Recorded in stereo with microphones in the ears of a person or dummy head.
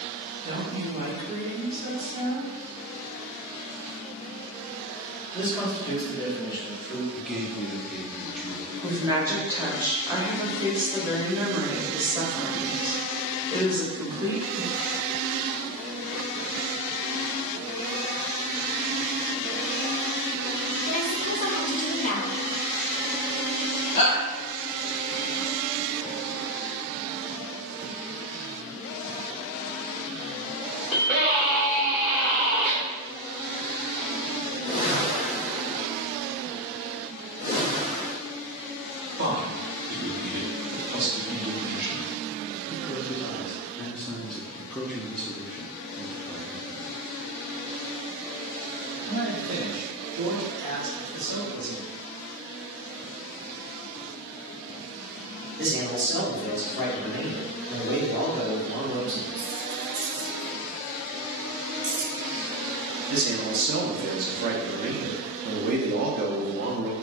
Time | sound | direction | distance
0.4 | a woman speaking | 30° right (ahead or behind) | 1.1 m
5.3 | a man speaking | 15° left (ahead or behind) | 1.4 m
7.2 | a man speaking | 5° right (ahead or behind) | 0.5 m
8.8 | a woman speaking | 15° right (ahead or behind) | 1.0 m
20.9 | a woman speaking | 35° left (ahead or behind) | 0.6 m
23.9 | a shout | 30° left (ahead or behind) | 1.6 m
30.9 | a scream | centre (ahead or behind) | 1.3 m
34.6 | a whoosh | 35° left (ahead or behind) | 1.3 m
39.2 | a woman speaking | 55° right (ahead or behind) | 0.9 m
42.7 | a man speaking | 5° left (ahead or behind) | 0.5 m
49.1 | a man speaking | 75° right (ahead or behind) | 1.0 m
55.6 | a man speaking | 50° right (ahead or behind) | 1.7 m
59.4 | keys jangling | 55° right (ahead or behind) | 1.3 m
63.1 | a man speaking | 45° right (ahead or behind) | 0.6 m